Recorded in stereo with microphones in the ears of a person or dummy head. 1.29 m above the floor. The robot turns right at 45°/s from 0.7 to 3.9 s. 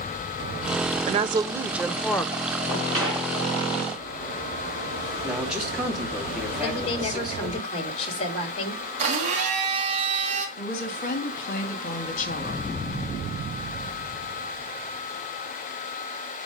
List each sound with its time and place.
1.1 s a woman speaking: 40° right, 0.7 m; by 2.8 s 40° left, 0.7 m
2.9 s a gunshot: 20° right (ahead or behind), 5.5 m; by 3.3 s 5° right (ahead or behind), 5.5 m
5.2 s a man speaking: 5° right (ahead or behind), 2.5 m
6.6 s a woman speaking: 25° left (ahead or behind), 1.8 m
9.0 s a blender: 40° right (ahead or behind), 2 m
10.6 s a woman speaking: 40° left (ahead or behind), 1.8 m